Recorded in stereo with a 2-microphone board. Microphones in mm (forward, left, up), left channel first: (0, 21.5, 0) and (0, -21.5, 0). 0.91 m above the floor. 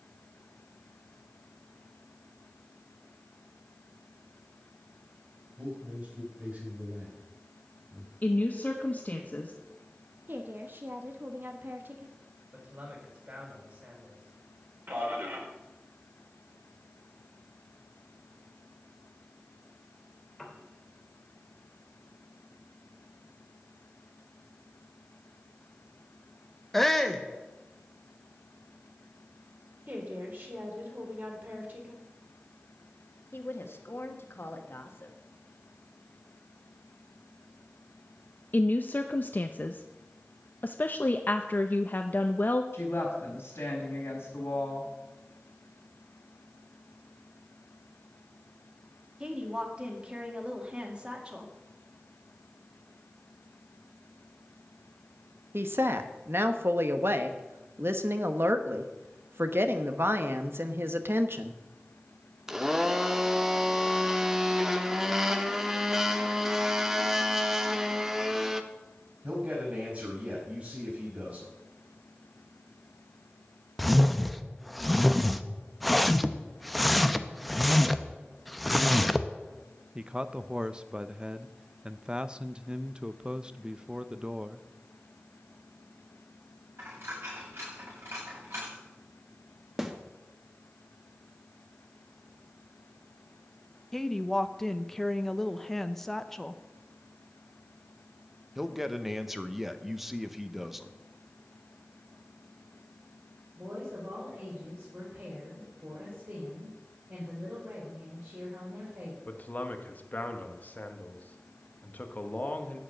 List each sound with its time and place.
5.6 s a man speaking: 40° right (ahead or behind), 5.5 m
8.2 s a woman speaking: 40° left (ahead or behind), 1.5 m
10.3 s a woman speaking: 55° right (ahead or behind), 1.1 m
12.5 s a man speaking: 40° right (ahead or behind), 5.5 m
14.9 s a man speaking: 50° right (ahead or behind), 3.5 m
20.4 s a piano: 5° left (ahead or behind), 2.5 m
26.7 s a shout: 5° left (ahead or behind), 0.7 m
29.9 s a woman speaking: 45° right (ahead or behind), 3.5 m
33.3 s a woman speaking: 60° left (ahead or behind), 1.6 m
38.5 s a woman speaking: 45° left (ahead or behind), 0.6 m
42.7 s a woman speaking: 60° left (ahead or behind), 4.5 m
49.2 s a woman speaking: 25° right (ahead or behind), 2 m
55.5 s a woman speaking: 65° right (ahead or behind), 1.0 m
62.5 s a blender: 10° right (ahead or behind), 0.9 m
69.2 s a man speaking: 35° right (ahead or behind), 5.5 m
73.8 s a whoosh: centre (ahead or behind), 0.5 m
80.0 s a man speaking: 20° right (ahead or behind), 0.5 m
86.8 s a dropped coin: 70° right (ahead or behind), 7.5 m
89.8 s a snare drum: 10° right (ahead or behind), 1.4 m
93.9 s a woman speaking: 10° left (ahead or behind), 0.6 m
98.5 s a man speaking: 5° right (ahead or behind), 0.8 m
103.6 s a woman speaking: 55° right (ahead or behind), 4.5 m
109.3 s a man speaking: 40° left (ahead or behind), 1.3 m